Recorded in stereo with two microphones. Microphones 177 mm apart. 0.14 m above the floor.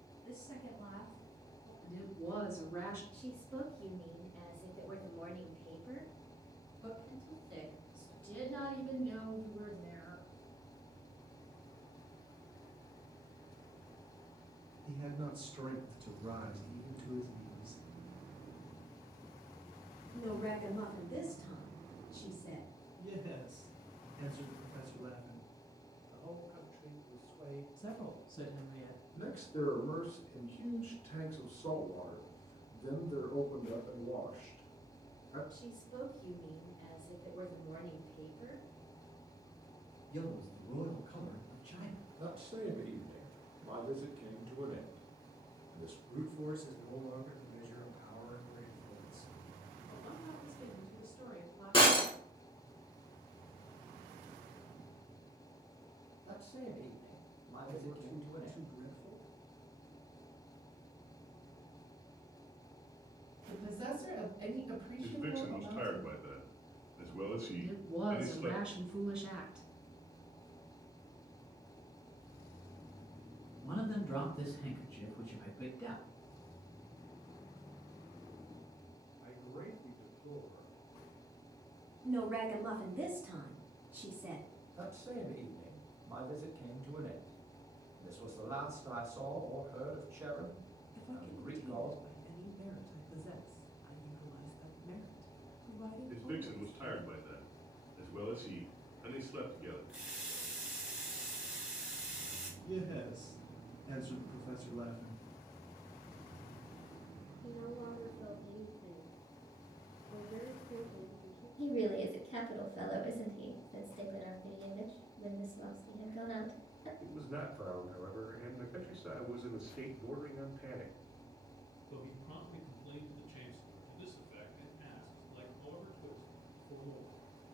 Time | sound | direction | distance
0.2 | a woman speaking | 30° left (ahead or behind) | 1.3 m
1.8 | a woman speaking | 15° left (ahead or behind) | 1.6 m
3.1 | a woman speaking | 5° left (ahead or behind) | 1.1 m
6.8 | a woman speaking | 25° right (ahead or behind) | 1.7 m
8.2 | a woman speaking | 10° left (ahead or behind) | 1.7 m
14.8 | a man speaking | 30° right (ahead or behind) | 1.2 m
20.1 | a woman speaking | 30° left (ahead or behind) | 1.8 m
23.0 | a man speaking | 25° right (ahead or behind) | 1.5 m
26.1 | a man speaking | 20° right (ahead or behind) | 1.0 m
27.8 | a woman speaking | 30° left (ahead or behind) | 1.4 m
29.1 | a man speaking | 35° left (ahead or behind) | 1.7 m
35.5 | a woman speaking | 50° left (ahead or behind) | 1.9 m
40.1 | a man speaking | 35° left (ahead or behind) | 1.8 m
42.2 | a man speaking | 35° right (ahead or behind) | 1.4 m
46.1 | a man speaking | 40° right (ahead or behind) | 1.4 m
49.9 | a woman speaking | 30° left (ahead or behind) | 1.6 m
51.7 | breaking glass | 30° left (ahead or behind) | 0.9 m
56.2 | a man speaking | 35° left (ahead or behind) | 1.3 m
57.7 | a man speaking | 15° right (ahead or behind) | 1.1 m
63.5 | a woman speaking | 30° right (ahead or behind) | 1.7 m
65.0 | a man speaking | 15° right (ahead or behind) | 1.2 m
67.5 | a woman speaking | 5° right (ahead or behind) | 1.1 m
73.6 | a man speaking | 20° left (ahead or behind) | 1.0 m
79.2 | a man speaking | 50° left (ahead or behind) | 1.8 m
82.0 | a woman speaking | 10° right (ahead or behind) | 1.2 m
84.8 | a man speaking | 15° right (ahead or behind) | 1.1 m
91.0 | a woman speaking | 15° left (ahead or behind) | 1.0 m
96.1 | a man speaking | 10° right (ahead or behind) | 1.4 m
99.9 | a running tap | 5° right (ahead or behind) | 1.2 m
102.6 | a man speaking | 25° left (ahead or behind) | 1.2 m
107.4 | a woman speaking | 35° left (ahead or behind) | 1.7 m
111.6 | a woman speaking | 45° left (ahead or behind) | 2.0 m
117.0 | a man speaking | 5° right (ahead or behind) | 1.5 m
121.9 | a man speaking | 45° left (ahead or behind) | 1.8 m